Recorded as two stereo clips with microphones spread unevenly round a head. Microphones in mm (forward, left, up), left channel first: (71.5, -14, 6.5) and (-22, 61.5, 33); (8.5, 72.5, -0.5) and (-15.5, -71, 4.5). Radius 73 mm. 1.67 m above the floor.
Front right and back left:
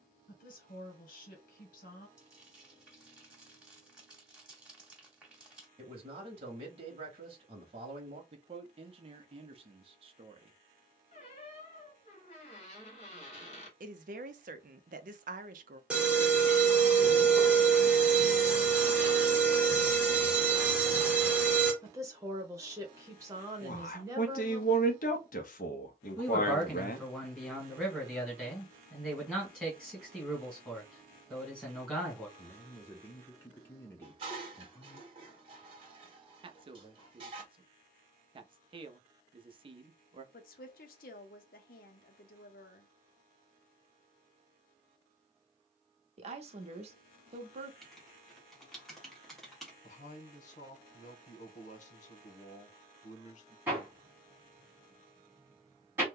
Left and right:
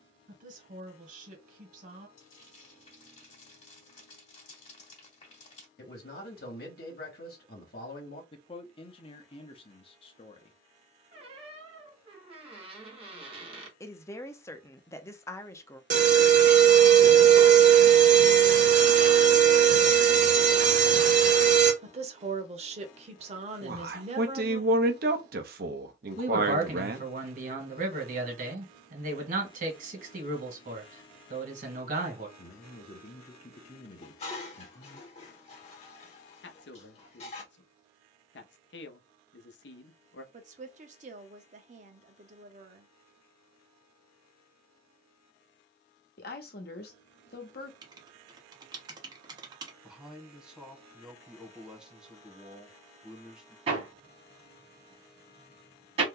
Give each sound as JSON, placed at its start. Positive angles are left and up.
{"t": 0.3, "sound": "a woman speaking", "azimuth_deg": -60, "distance_m": 1.5}
{"t": 2.2, "sound": "frying", "azimuth_deg": 80, "distance_m": 1.7}
{"t": 5.8, "sound": "a man speaking", "azimuth_deg": 105, "distance_m": 1.1}
{"t": 8.3, "sound": "a man speaking", "azimuth_deg": 130, "distance_m": 0.8}
{"t": 11.1, "sound": "a squeak", "azimuth_deg": -85, "distance_m": 1.0}
{"t": 13.8, "sound": "a woman speaking", "azimuth_deg": 155, "distance_m": 0.5}
{"t": 15.9, "sound": "an alarm", "azimuth_deg": -140, "distance_m": 0.9}
{"t": 21.8, "sound": "a woman speaking", "azimuth_deg": -150, "distance_m": 0.9}
{"t": 23.6, "sound": "a man speaking", "azimuth_deg": -80, "distance_m": 0.8}
{"t": 26.2, "sound": "a man speaking", "azimuth_deg": -130, "distance_m": 1.6}
{"t": 32.4, "sound": "a man speaking", "azimuth_deg": 40, "distance_m": 0.7}
{"t": 34.0, "sound": "dishes clattering", "azimuth_deg": 120, "distance_m": 1.2}
{"t": 36.4, "sound": "a man speaking", "azimuth_deg": 95, "distance_m": 0.7}
{"t": 40.3, "sound": "a woman speaking", "azimuth_deg": -55, "distance_m": 0.8}
{"t": 46.2, "sound": "a woman speaking", "azimuth_deg": 105, "distance_m": 0.9}
{"t": 47.8, "sound": "writing", "azimuth_deg": -140, "distance_m": 0.7}
{"t": 49.8, "sound": "a man speaking", "azimuth_deg": -15, "distance_m": 1.0}
{"t": 53.7, "sound": "hammering", "azimuth_deg": -145, "distance_m": 1.2}